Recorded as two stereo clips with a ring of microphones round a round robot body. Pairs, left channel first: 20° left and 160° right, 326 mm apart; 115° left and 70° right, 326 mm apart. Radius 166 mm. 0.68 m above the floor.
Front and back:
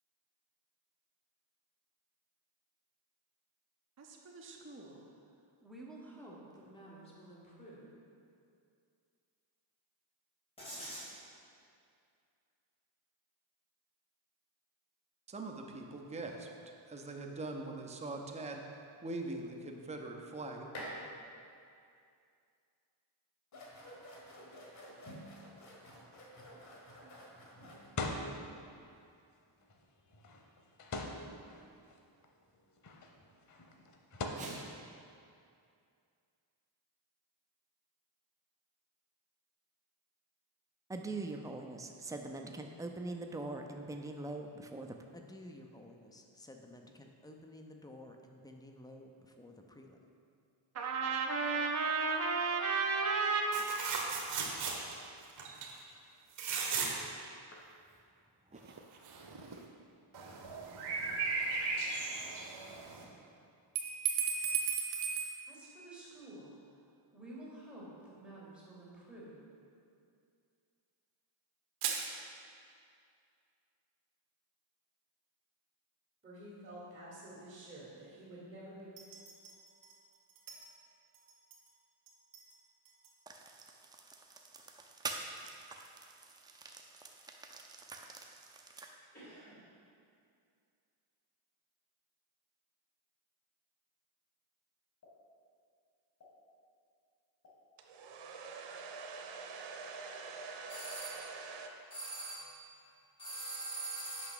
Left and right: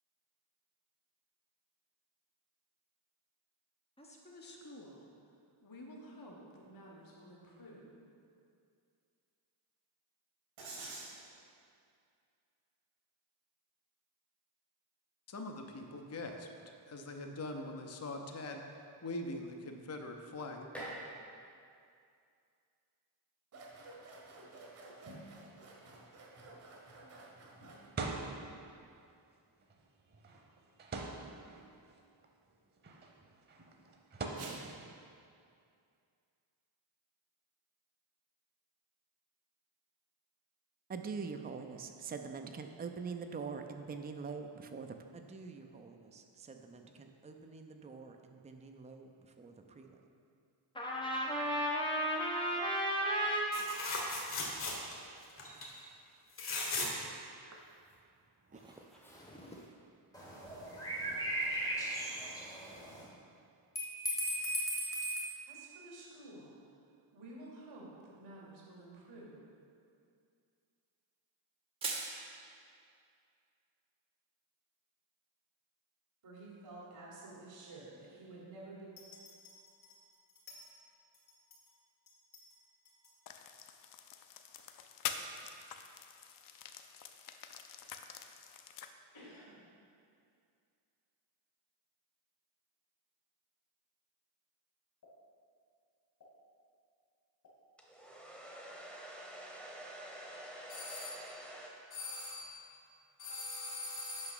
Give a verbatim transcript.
As for the school, we will hope that matters will improve. Some of the people gasped, as they had done when they saw Tad waving the Confederate flag. Adieu, your holiness, said the mendicant, opening the door and bending low before the... Adieu, your holiness, said the mendicant, opening the door and bending low before the prelate. As for the school, we will hope that matters will improve. For he felt absolutely sure that he would never be...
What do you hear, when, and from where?
4.0 s a woman speaking: 175° right, 1.1 m; by 8.0 s 90° left, 2.5 m
10.6 s writing: 50° right, 4 m
15.3 s a man speaking: 135° left, 0.8 m
20.8 s dishes clattering: 25° left, 2 m
23.5 s scissors: 20° right, 1.6 m
28.0 s a thud: 10° right, 0.7 m
34.4 s a whoosh: 95° right, 1.4 m
40.9 s a woman speaking: 90° right, 0.5 m
45.1 s a woman speaking: 40° right, 0.6 m
50.8 s a trumpet: 175° right, 0.9 m
53.5 s tearing paper: 165° left, 1.4 m
57.5 s footsteps: 30° right, 1.4 m; by 59.7 s straight behind, 1.6 m
60.1 s a bird: 170° right, 1.7 m
63.8 s a bell: 165° right, 1.5 m
65.5 s a woman speaking: 70° right, 2.5 m
71.8 s crushing: 140° right, 1.1 m
76.2 s a woman speaking: 90° right, 2 m
79.0 s a clink: 175° left, 2 m
83.3 s frying: 125° left, 0.6 m
89.1 s a cough: 85° left, 3.5 m
95.0 s a pop: 70° left, 1.9 m
97.8 s a hair dryer: 160° right, 0.8 m
100.7 s a doorbell: 95° left, 3 m